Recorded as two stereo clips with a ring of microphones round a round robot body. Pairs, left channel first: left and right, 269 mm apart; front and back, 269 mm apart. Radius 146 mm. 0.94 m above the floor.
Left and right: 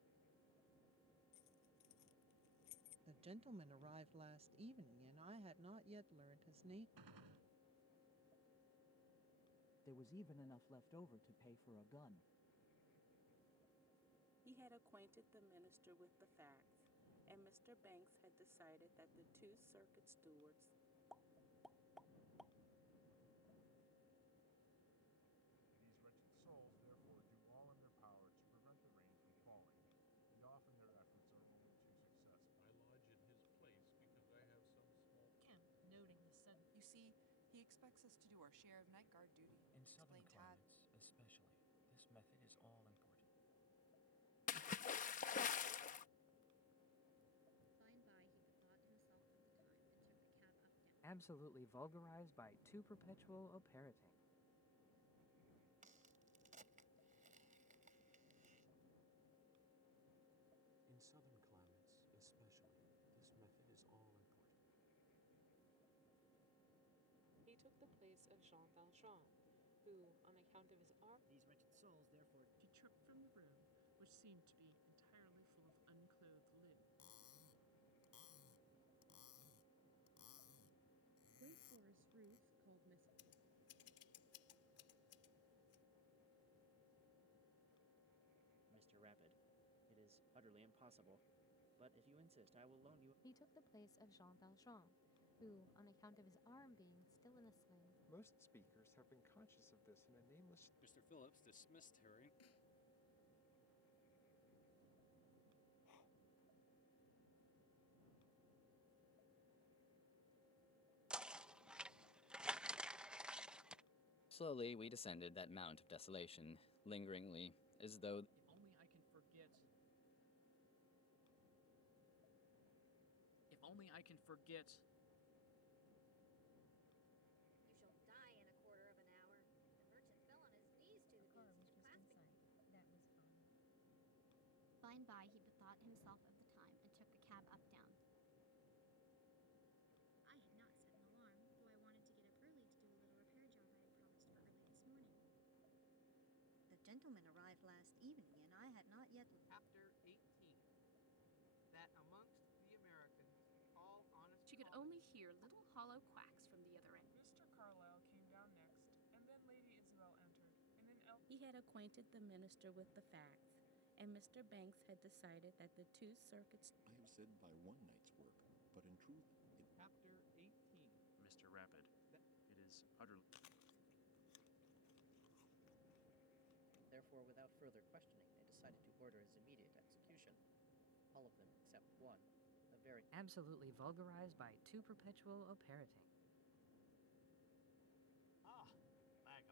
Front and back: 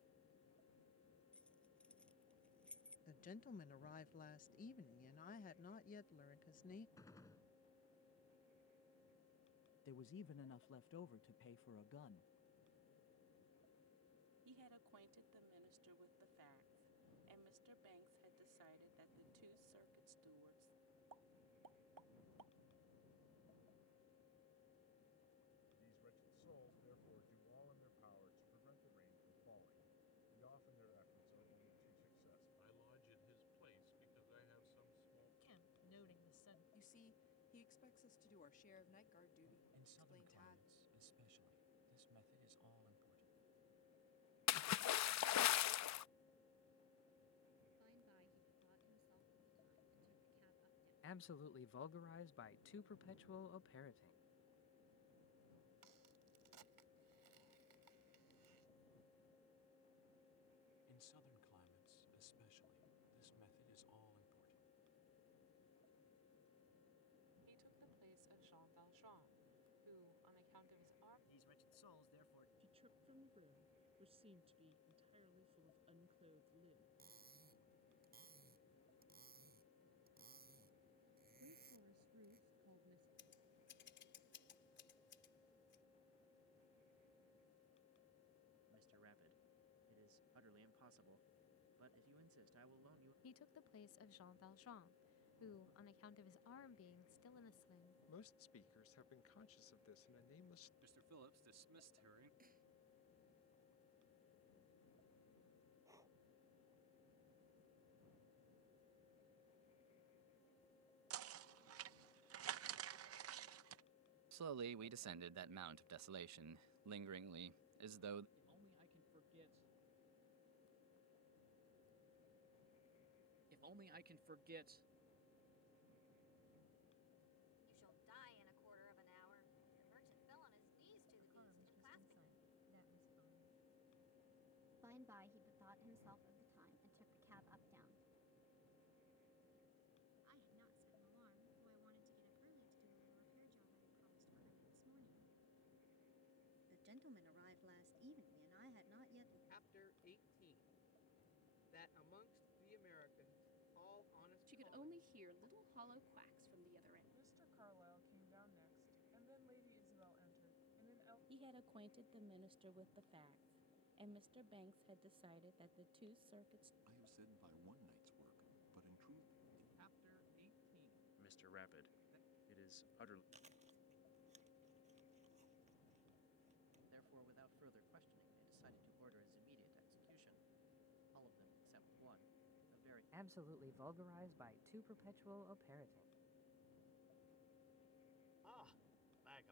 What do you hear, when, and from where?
1.3 s keys jangling: 85° left
3.1 s a woman speaking: 35° right
7.0 s a gunshot: 80° right
9.8 s a man speaking: 15° left
14.4 s a woman speaking: 170° right
21.1 s a pop: straight behind
25.8 s a man speaking: 55° right
32.6 s a man speaking: 30° left
35.4 s a woman speaking: 45° right
36.7 s a woman speaking: 65° right
39.7 s a man speaking: 175° left
44.5 s a splash: 25° left
47.8 s a woman speaking: 135° right
51.0 s a man speaking: 10° left
55.8 s a crack: 150° right
60.9 s a man speaking: 10° right
67.5 s a woman speaking: 155° right
71.3 s a man speaking: 25° right
72.6 s a woman speaking: 110° right
77.0 s cutlery clinking: 125° left
81.4 s a woman speaking: 135° right
83.2 s scissors: 50° left
88.7 s a man speaking: 155° right
93.2 s a woman speaking: 15° left
98.1 s a man speaking: 10° left
100.8 s a man speaking: 150° left
102.4 s a snare drum: 120° left
105.8 s breathing: 100° left
111.1 s knocking: 175° right
114.3 s a man speaking: 160° left
118.4 s a man speaking: 110° right
123.5 s a man speaking: 125° left
127.7 s a woman speaking: 25° right
131.2 s a woman speaking: 140° left
134.8 s a woman speaking: 100° right
140.2 s a woman speaking: 135° right
146.7 s a woman speaking: 125° right
149.5 s a man speaking: 55° left
154.5 s a woman speaking: 115° right
157.1 s a woman speaking: 100° right
161.3 s a woman speaking: 115° right
166.9 s a man speaking: 150° right
169.8 s a man speaking: 155° right
171.2 s a man speaking: 50° left
173.3 s chewing: 115° left
176.9 s a man speaking: 145° right
183.1 s a man speaking: 100° right
188.4 s a man speaking: 95° left